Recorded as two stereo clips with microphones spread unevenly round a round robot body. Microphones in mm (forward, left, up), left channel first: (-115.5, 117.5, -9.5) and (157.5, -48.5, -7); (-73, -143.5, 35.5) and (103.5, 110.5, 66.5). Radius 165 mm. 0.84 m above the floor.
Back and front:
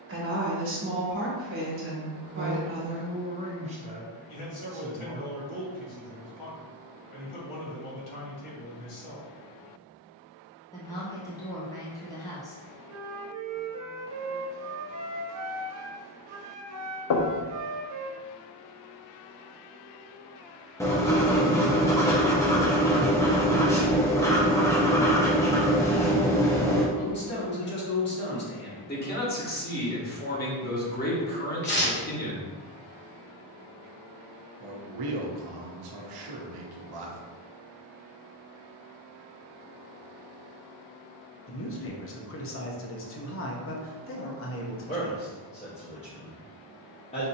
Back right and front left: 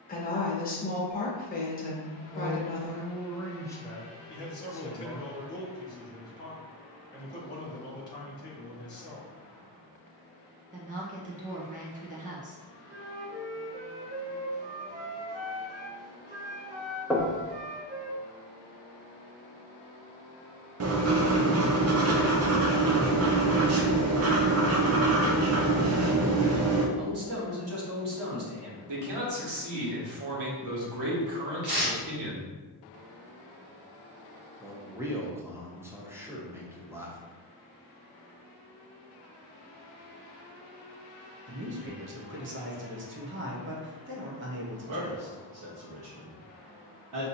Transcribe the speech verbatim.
And I, the small park phantom, cried I I another. will arrange that," He had several said ten Mark. dollar gold pieces in his pocket, and he put one of them on the tiny table in his cell. A knock at the door rang through the house. Old stones are just old stones to him. They cannot succeed in forming those great currents of opinion. But real clowns are sure to make you laugh. The newspapers have criticized it as too high, but they are unable to Very judge. well, said Sir Richmond. As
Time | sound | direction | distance
0.1 | a woman speaking | 75° right | 1.3 m
2.3 | a man speaking | 70° right | 0.9 m
4.3 | a man speaking | 160° left | 1.7 m
10.7 | a woman speaking | 90° left | 0.7 m
12.9 | a flute | 5° right | 0.8 m
17.1 | knocking | 150° left | 0.6 m
20.8 | writing | 70° left | 0.7 m
27.0 | a man speaking | 95° left | 1.9 m
28.9 | a man speaking | 90° left | 1.5 m
31.6 | tearing paper | 90° left | 1.5 m
34.6 | a man speaking | 30° right | 0.9 m
41.5 | a man speaking | 105° left | 0.9 m
44.9 | a man speaking | 80° left | 1.1 m